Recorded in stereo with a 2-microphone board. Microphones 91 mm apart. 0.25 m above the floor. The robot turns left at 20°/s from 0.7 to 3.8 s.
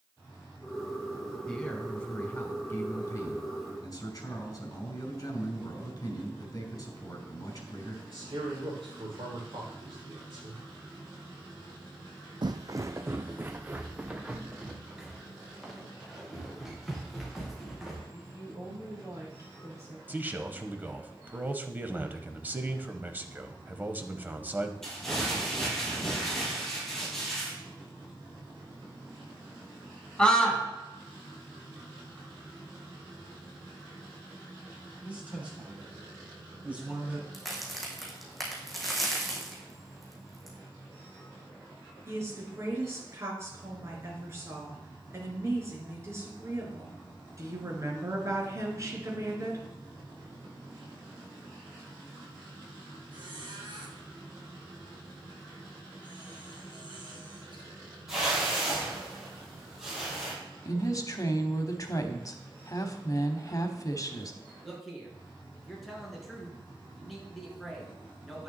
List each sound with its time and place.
1.5 s a man speaking: 175° left, 2.5 m; by 8.0 s 125° left, 2.5 m
8.1 s a man speaking: 70° right (ahead or behind), 6 m
12.4 s footsteps: 55° right (ahead or behind), 0.6 m; by 18.0 s centre (ahead or behind), 4.5 m
18.1 s a woman speaking: 35° right (ahead or behind), 6 m
20.1 s a man speaking: 20° right (ahead or behind), 0.9 m
24.8 s crumpling: 5° left (ahead or behind), 5.5 m
30.2 s a scream: 10° left (ahead or behind), 2.5 m
35.0 s a man speaking: 15° right (ahead or behind), 5 m
37.3 s a crack: centre (ahead or behind), 3 m
42.1 s a woman speaking: 30° right (ahead or behind), 3.5 m
47.4 s a woman speaking: 35° right (ahead or behind), 3 m
53.1 s a squeak: 60° right (ahead or behind), 3 m
58.1 s a whoosh: 5° right (ahead or behind), 6 m
60.6 s a woman speaking: 40° left (ahead or behind), 1.2 m
64.6 s a man speaking: centre (ahead or behind), 4 m